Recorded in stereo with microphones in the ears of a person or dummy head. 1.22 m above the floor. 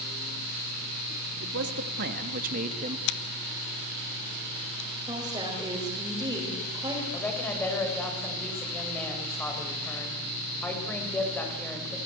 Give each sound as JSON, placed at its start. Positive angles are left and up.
{"t": 1.4, "sound": "a man speaking", "side_deg": -65, "distance_m": 3.0}
{"t": 3.1, "sound": "scissors", "side_deg": 60, "distance_m": 1.0}
{"t": 5.1, "sound": "a woman speaking", "side_deg": -20, "distance_m": 5.0}
{"t": 7.1, "sound": "a woman speaking", "side_deg": 10, "distance_m": 5.0}